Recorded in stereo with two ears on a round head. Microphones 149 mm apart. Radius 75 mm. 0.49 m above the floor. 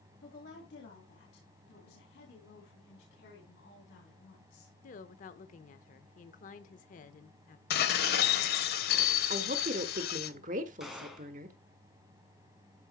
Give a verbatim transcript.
Well, the lad did all that, though it was a heavy load for him to carry them all down at once. Still, without looking at her, he inclined his head and... I hope you don't think me ungrateful, said Bernard.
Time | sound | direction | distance
0.2 | a woman speaking | 70° left (ahead or behind) | 3 m
4.8 | a woman speaking | 50° left (ahead or behind) | 1.0 m
7.7 | dishes clattering | 65° left (ahead or behind) | 1.4 m
9.3 | a woman speaking | 50° right (ahead or behind) | 1.2 m
10.8 | a gunshot | centre (ahead or behind) | 2 m